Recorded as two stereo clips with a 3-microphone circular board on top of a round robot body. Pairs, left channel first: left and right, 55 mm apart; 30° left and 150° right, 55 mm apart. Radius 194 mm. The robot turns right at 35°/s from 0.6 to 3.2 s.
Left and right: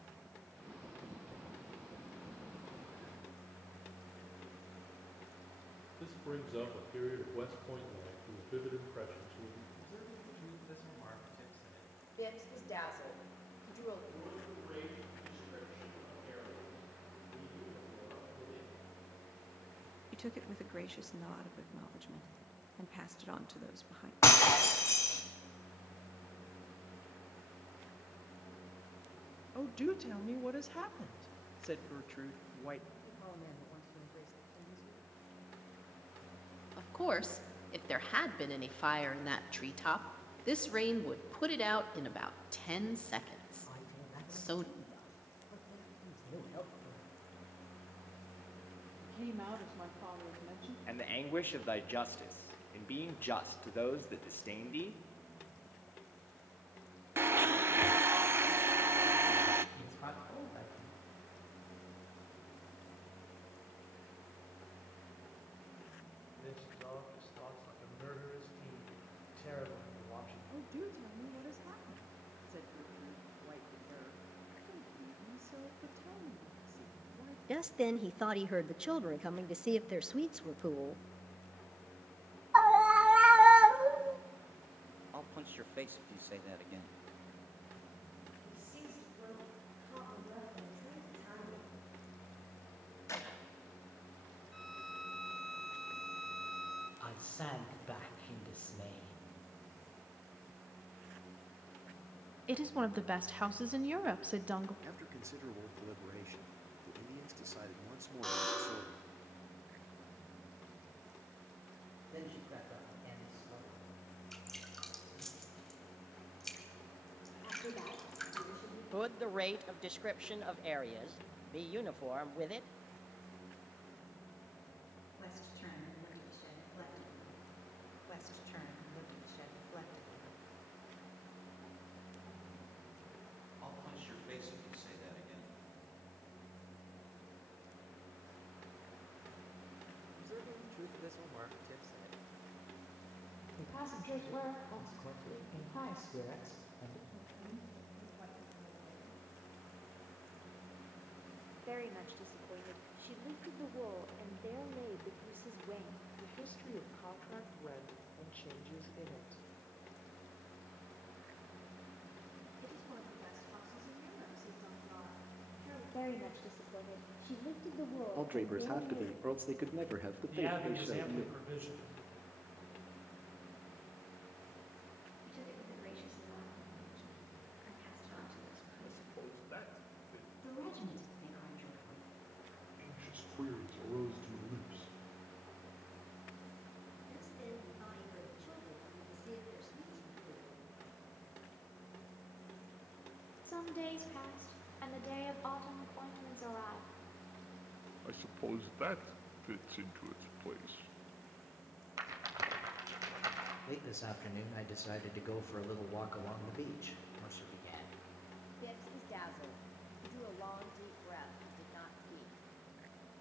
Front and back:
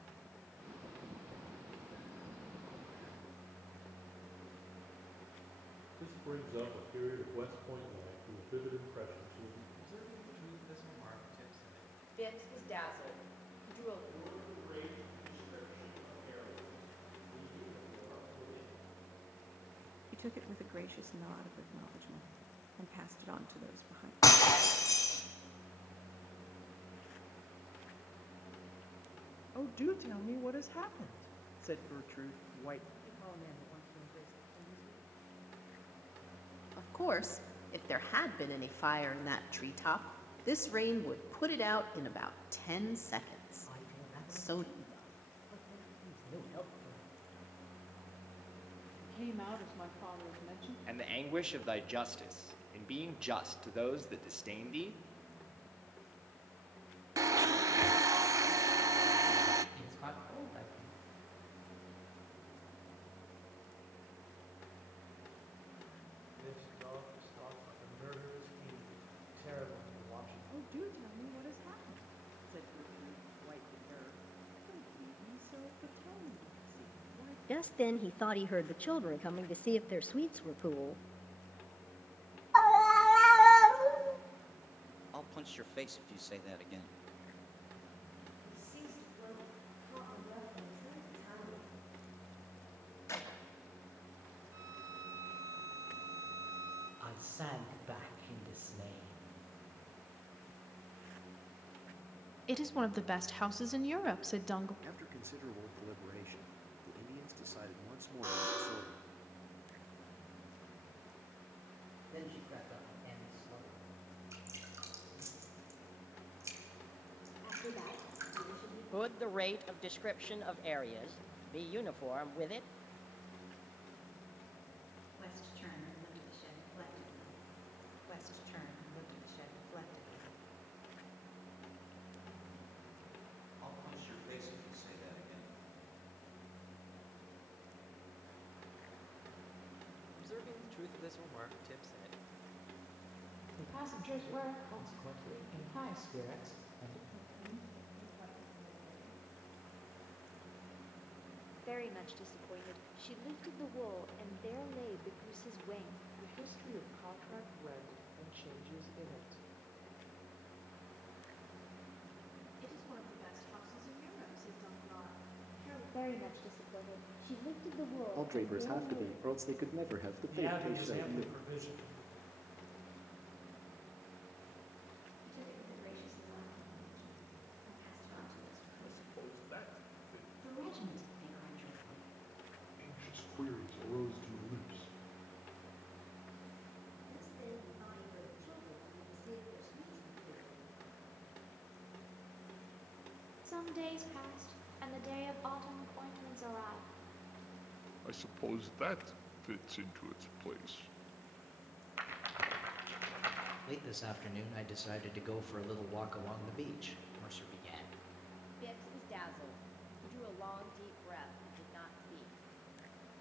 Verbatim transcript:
This brings up a period of West Point life where vivid impressions were the Observing beneath this remark tips him. Phips was dazzled. He drew a line. What great description of Harold leaving before moving. He took it with a gracious nod of acknowledgement and passed it on to those behind him. "Oh, do tell me what has happened," said Gertrude, white. They call a man that wants to embrace the queen's youth. Of course, if there had been any fire in that treetop, this rain would put it out in about ten seconds. I feel that's so no help for it. It came out as my father has mentioned. And the anguish of thy justice in being just to those that disdain thee. It's hot cold, I think. This dark spot like a murderous fiend, terrible to be watching. "Oh, do tell me what has happened," said Gertrude, white with terror. "Don't leave me so, but tell me, secret wife." Just then he thought he heard the children coming to see if their sweets were cool. "I'll punch your face if you say that again." He seized his rope, caught my left and tried to tie me. I sank back in dismay. "It is one of the best houses in Europe," said Dungle. After considerable deliberation, the Indians decided once more to move forward. Then she crept up and slowly. After that, where should we go? Could the rate of description of areas be uniform with it? West turned and looked at the shed reflectively. West turned and looked at the shed reflectively. "I'll punch your face if you say that again." Observing the truth of this remark tips him. The passengers were consequently in high spirits and very much disappointed. She lifted the wool, and there lay the goose's wing. The history of contract rent and changes in it. "It is one of the best houses in Europe," said Danglars. Very much disappointed. She lifted the wool. All drapers have to be, or else they could never have the faith they show you. Provision. He took it with a gracious nod of acknowledgement and passed it on to those behind him. I suppose that "The regiment," they cried joyfully. Anxious queries arose to your lips. Just then he thought he heard the children coming to see if their sweets were cool. Some days passed, and the day of autumn appointments arrived. I suppose that fits into its place. Late this afternoon, I decided to go for a little walk along the beach, Mercer began. Phips was dazzled. He drew a long, deep breath and did not speak.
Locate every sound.
6.0 s a man speaking: straight behind, 3 m
9.8 s a man speaking: 145° left, 3.5 m
12.2 s a woman speaking: 85° left, 4 m
14.1 s a man speaking: 160° right, 9 m
20.1 s a woman speaking: 175° right, 1.3 m
24.2 s breaking glass: 50° left, 1.2 m
29.6 s a woman speaking: 10° left, 1.6 m
32.9 s a man speaking: 75° left, 2.5 m
36.8 s a woman speaking: 25° left, 1.6 m
43.6 s a man speaking: 85° left, 3 m
49.0 s a woman speaking: 60° right, 1.9 m
50.9 s a man speaking: 135° left, 1.5 m
57.2 s a blender: 135° right, 0.6 m
59.8 s a man speaking: 115° left, 5 m
66.4 s a man speaking: 155° left, 3.5 m
70.5 s a woman speaking: 110° right, 2.0 m
77.5 s a woman speaking: 20° right, 0.9 m
82.5 s a scream: 45° right, 0.9 m
85.1 s a man speaking: 60° right, 1.3 m
88.5 s a woman speaking: 140° right, 9.5 m
93.1 s a clap: 65° left, 3 m
94.5 s a violin: 175° left, 0.9 m
97.0 s a man speaking: 155° left, 3 m
102.5 s a woman speaking: 50° right, 1.5 m
104.8 s a man speaking: 115° right, 1.4 m
108.2 s a buzzer: 170° left, 6.5 m
112.1 s a man speaking: 115° right, 4 m
114.3 s dripping: 175° left, 2.5 m
117.4 s a woman speaking: 70° left, 3.5 m
118.9 s a man speaking: 25° right, 1.0 m
125.2 s a woman speaking: 100° left, 9.5 m
128.1 s a woman speaking: 60° left, 3 m
133.6 s a man speaking: 150° right, 7 m
140.2 s a man speaking: 60° right, 2 m
143.6 s a woman speaking: 130° left, 2.5 m
147.1 s a woman speaking: 145° right, 5 m
151.7 s a woman speaking: 40° right, 1.7 m
156.2 s a woman speaking: 150° left, 2.5 m
162.6 s a woman speaking: 85° right, 6.5 m
165.9 s a woman speaking: 70° left, 2 m
168.2 s a man speaking: 140° right, 1.9 m
170.3 s a man speaking: 140° right, 4.5 m
175.3 s a woman speaking: 155° right, 9.5 m
178.8 s a man speaking: 60° left, 2.5 m
180.4 s a woman speaking: 130° left, 6 m
182.8 s a man speaking: 40° right, 2.5 m
187.1 s a woman speaking: 175° right, 6.5 m
193.4 s a woman speaking: 145° left, 3 m
198.1 s a man speaking: 60° right, 1.1 m
202.0 s a rattle: 100° right, 2.5 m
203.7 s a man speaking: 115° left, 3 m
208.6 s a woman speaking: 105° left, 1.5 m